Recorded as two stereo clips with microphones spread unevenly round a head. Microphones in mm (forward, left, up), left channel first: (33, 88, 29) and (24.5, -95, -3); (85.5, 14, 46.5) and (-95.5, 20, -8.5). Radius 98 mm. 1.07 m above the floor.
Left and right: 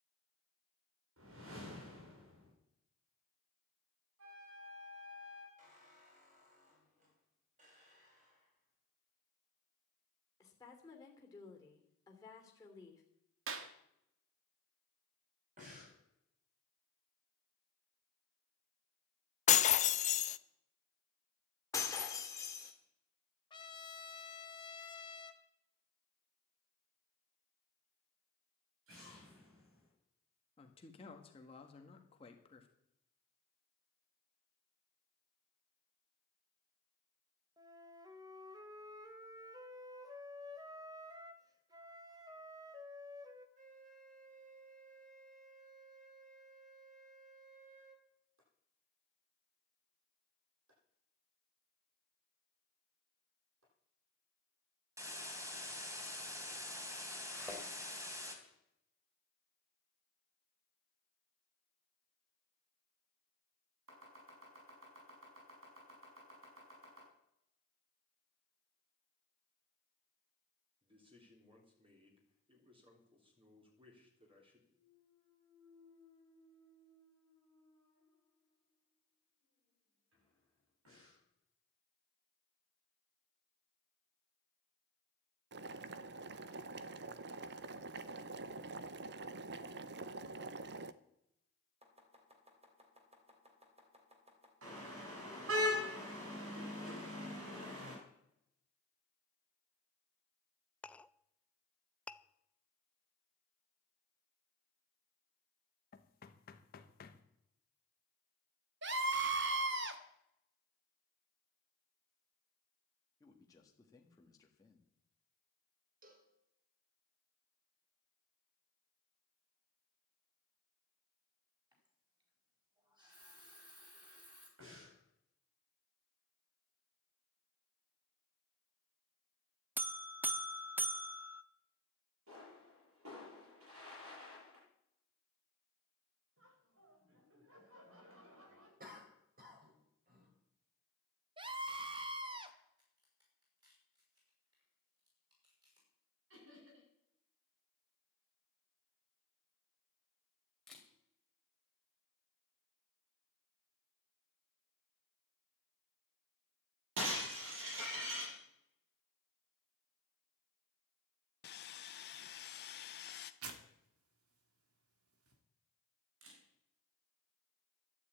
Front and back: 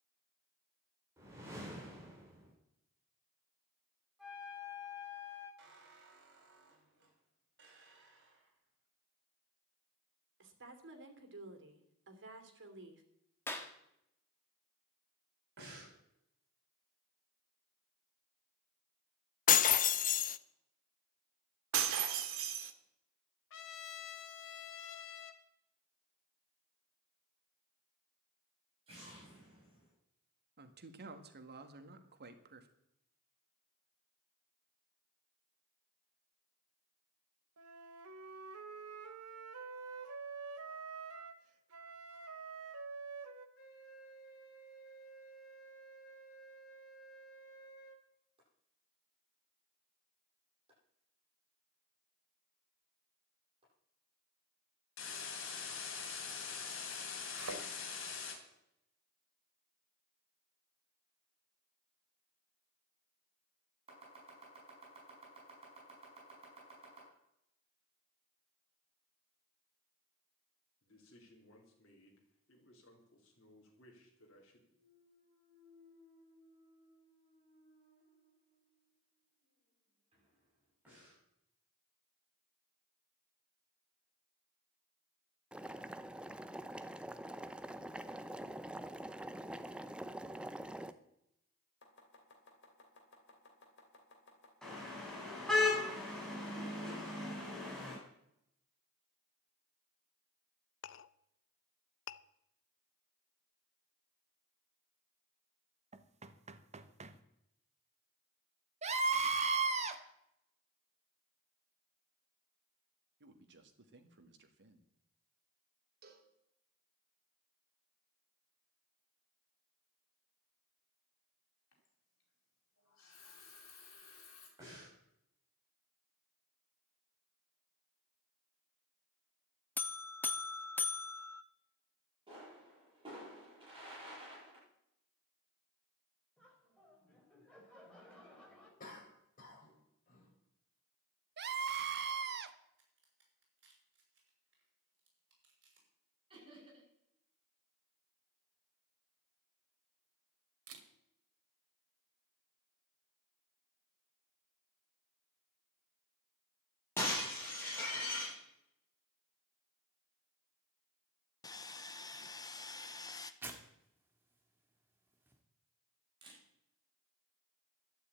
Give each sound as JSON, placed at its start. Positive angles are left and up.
{"t": 1.2, "sound": "a whoosh", "azimuth_deg": -105, "distance_m": 3.5}
{"t": 4.2, "sound": "a flute", "azimuth_deg": -95, "distance_m": 5.0}
{"t": 5.6, "sound": "a squeak", "azimuth_deg": -150, "distance_m": 4.0}
{"t": 10.4, "sound": "a woman speaking", "azimuth_deg": 165, "distance_m": 3.0}
{"t": 13.5, "sound": "a clap", "azimuth_deg": -80, "distance_m": 1.3}
{"t": 15.6, "sound": "breathing", "azimuth_deg": -145, "distance_m": 6.5}
{"t": 19.5, "sound": "breaking glass", "azimuth_deg": 40, "distance_m": 0.5}
{"t": 21.7, "sound": "breaking glass", "azimuth_deg": 160, "distance_m": 1.3}
{"t": 23.5, "sound": "a trumpet", "azimuth_deg": 20, "distance_m": 1.5}
{"t": 28.9, "sound": "an explosion", "azimuth_deg": -120, "distance_m": 9.5}
{"t": 30.6, "sound": "a man speaking", "azimuth_deg": 155, "distance_m": 1.6}
{"t": 37.6, "sound": "a flute", "azimuth_deg": -170, "distance_m": 1.2}
{"t": 43.6, "sound": "a flute", "azimuth_deg": -45, "distance_m": 2.0}
{"t": 48.4, "sound": "chopping", "azimuth_deg": -115, "distance_m": 9.5}
{"t": 55.0, "sound": "a hiss", "azimuth_deg": -15, "distance_m": 3.0}
{"t": 57.4, "sound": "a thud", "azimuth_deg": 180, "distance_m": 4.0}
{"t": 63.9, "sound": "chopping", "azimuth_deg": -120, "distance_m": 5.5}
{"t": 70.8, "sound": "a man speaking", "azimuth_deg": -30, "distance_m": 3.5}
{"t": 74.7, "sound": "a clunk", "azimuth_deg": -120, "distance_m": 9.5}
{"t": 80.8, "sound": "breathing", "azimuth_deg": -100, "distance_m": 9.0}
{"t": 85.5, "sound": "boiling", "azimuth_deg": -105, "distance_m": 0.6}
{"t": 91.8, "sound": "chopping", "azimuth_deg": -35, "distance_m": 3.0}
{"t": 94.6, "sound": "a car horn", "azimuth_deg": -90, "distance_m": 5.0}
{"t": 100.8, "sound": "a clink", "azimuth_deg": 5, "distance_m": 0.5}
{"t": 105.9, "sound": "knocking", "azimuth_deg": 135, "distance_m": 1.1}
{"t": 108.8, "sound": "a scream", "azimuth_deg": -125, "distance_m": 1.6}
{"t": 113.2, "sound": "a man speaking", "azimuth_deg": 165, "distance_m": 1.7}
{"t": 116.0, "sound": "a cowbell", "azimuth_deg": -140, "distance_m": 2.0}
{"t": 121.7, "sound": "a running tap", "azimuth_deg": -25, "distance_m": 4.5}
{"t": 124.6, "sound": "breathing", "azimuth_deg": -110, "distance_m": 7.5}
{"t": 129.8, "sound": "a buzzer", "azimuth_deg": -5, "distance_m": 0.5}
{"t": 132.3, "sound": "a pop", "azimuth_deg": -115, "distance_m": 9.5}
{"t": 136.4, "sound": "laughter", "azimuth_deg": -85, "distance_m": 4.5}
{"t": 138.8, "sound": "a cough", "azimuth_deg": -50, "distance_m": 5.5}
{"t": 141.4, "sound": "a scream", "azimuth_deg": -155, "distance_m": 1.2}
{"t": 142.8, "sound": "a crack", "azimuth_deg": -160, "distance_m": 5.5}
{"t": 146.3, "sound": "laughter", "azimuth_deg": -115, "distance_m": 7.5}
{"t": 150.7, "sound": "a camera shutter", "azimuth_deg": 175, "distance_m": 2.0}
{"t": 157.0, "sound": "breaking glass", "azimuth_deg": -80, "distance_m": 6.5}
{"t": 161.4, "sound": "sawing", "azimuth_deg": 80, "distance_m": 0.9}
{"t": 163.4, "sound": "tearing paper", "azimuth_deg": -100, "distance_m": 1.6}
{"t": 166.2, "sound": "a camera shutter", "azimuth_deg": -115, "distance_m": 4.5}